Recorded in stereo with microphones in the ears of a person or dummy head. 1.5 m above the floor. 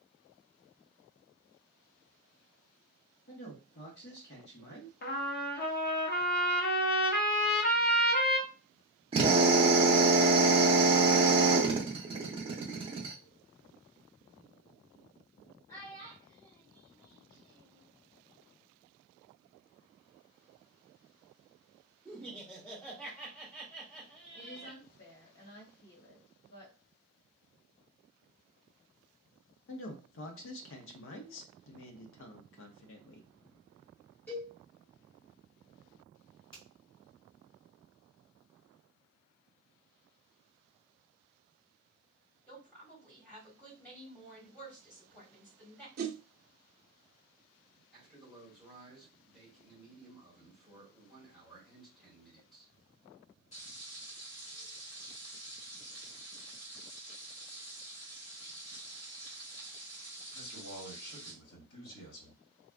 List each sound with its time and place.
3.3 s a man speaking: 45° left (ahead or behind), 1.0 m
5.0 s a trumpet: 45° left (ahead or behind), 0.6 m
9.1 s a drill: 30° right (ahead or behind), 0.7 m
15.7 s a child speaking: 10° left (ahead or behind), 2 m
22.1 s laughter: centre (ahead or behind), 1.4 m
24.4 s a woman speaking: 45° left (ahead or behind), 1.5 m
29.7 s a man speaking: 60° left (ahead or behind), 0.5 m
34.3 s a cowbell: 5° left (ahead or behind), 1.1 m
36.5 s a finger snap: 15° left (ahead or behind), 1.8 m
42.5 s a woman speaking: 5° left (ahead or behind), 2 m
46.0 s a whoosh: 45° right (ahead or behind), 0.5 m
47.9 s a man speaking: 5° right (ahead or behind), 1.9 m
53.5 s frying: 30° left (ahead or behind), 1.5 m
60.3 s a man speaking: 65° left (ahead or behind), 1.2 m